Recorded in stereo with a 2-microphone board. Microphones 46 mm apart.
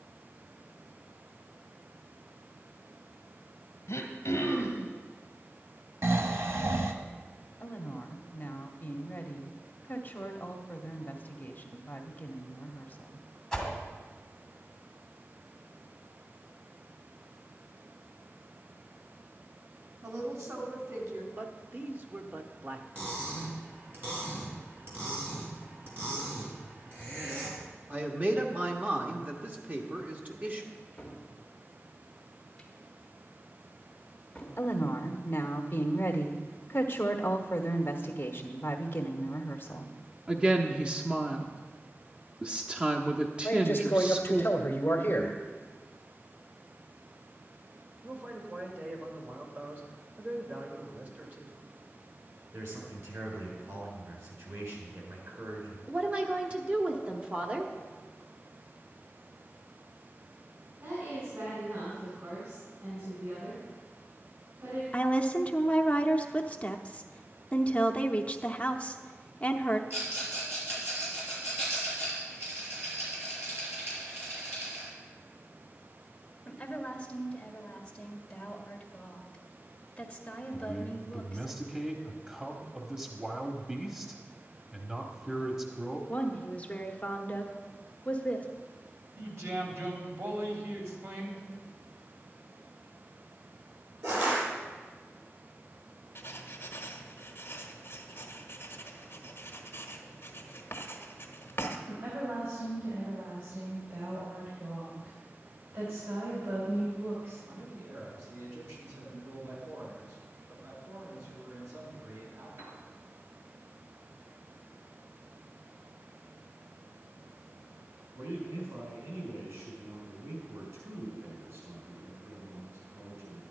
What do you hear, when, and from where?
3.9 s throat clearing: 70° left (ahead or behind), 1.9 m
6.0 s snoring: 65° right (ahead or behind), 1.1 m
7.6 s a woman speaking: 40° left (ahead or behind), 1.1 m
13.5 s a whoosh: 5° left (ahead or behind), 3 m
20.0 s a woman speaking: 80° right, 3 m
21.3 s a man speaking: 40° right (ahead or behind), 1.0 m
22.9 s cutlery clinking: 50° right (ahead or behind), 3.5 m
27.9 s a man speaking: 35° right (ahead or behind), 1.2 m
30.7 s a cupboard door: 10° left (ahead or behind), 2.0 m
34.6 s a woman speaking: 45° left (ahead or behind), 1.2 m
40.3 s a woman speaking: 20° right (ahead or behind), 0.7 m
43.4 s a man speaking: 40° left (ahead or behind), 1.9 m
48.0 s a man speaking: 40° right (ahead or behind), 2 m
52.5 s a man speaking: 80° right, 4.5 m
55.9 s a woman speaking: 30° right (ahead or behind), 1.2 m
60.8 s a woman speaking: 75° right (ahead or behind), 4 m
64.9 s a woman speaking: 25° left (ahead or behind), 0.7 m
69.9 s a rattle: 55° right (ahead or behind), 6.5 m
76.5 s a woman speaking: 15° left (ahead or behind), 1.9 m
80.5 s a man speaking: 15° right (ahead or behind), 1.1 m
86.1 s a woman speaking: 25° left (ahead or behind), 1.3 m
89.2 s a man speaking: 70° right (ahead or behind), 3 m
94.0 s crushing: 90° right, 5 m
96.2 s writing: 50° left (ahead or behind), 1.4 m
101.9 s a woman speaking: 70° right (ahead or behind), 3.5 m
107.5 s a man speaking: 70° right (ahead or behind), 4.5 m
112.6 s a piano: 60° right (ahead or behind), 2.5 m
118.2 s a man speaking: 65° right (ahead or behind), 5.5 m